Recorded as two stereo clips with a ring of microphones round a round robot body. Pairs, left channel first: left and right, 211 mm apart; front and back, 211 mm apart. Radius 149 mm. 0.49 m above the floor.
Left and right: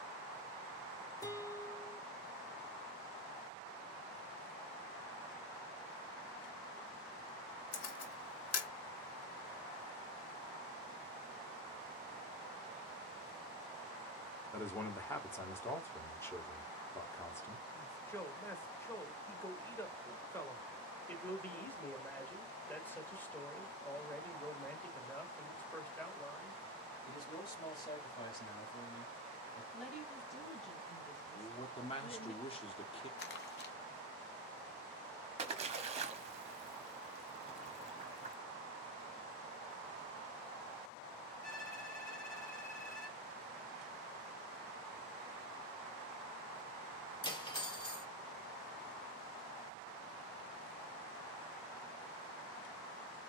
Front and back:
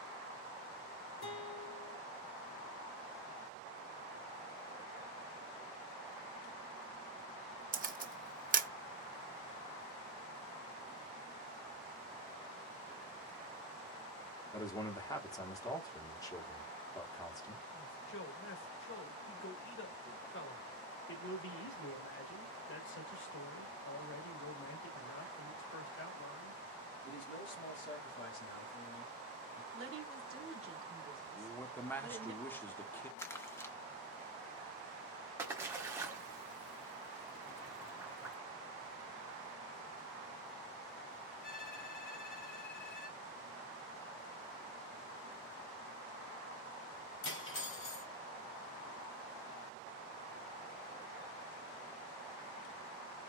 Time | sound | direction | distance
1.2 | a guitar | 15° left | 3 m
7.7 | a camera shutter | 125° left | 1.0 m
14.5 | a man speaking | 35° left | 1.3 m
17.7 | a man speaking | 10° left | 1.7 m
21.1 | a man speaking | 10° left | 2.5 m
27.0 | a man speaking | 25° left | 3 m
29.7 | a woman speaking | straight behind | 1.5 m
31.3 | a man speaking | 70° left | 1.1 m
33.2 | crumpling | 75° left | 1.8 m
35.4 | a splash | 110° right | 0.9 m
41.4 | a violin | 15° left | 2.5 m
47.2 | cutlery clinking | 20° left | 2 m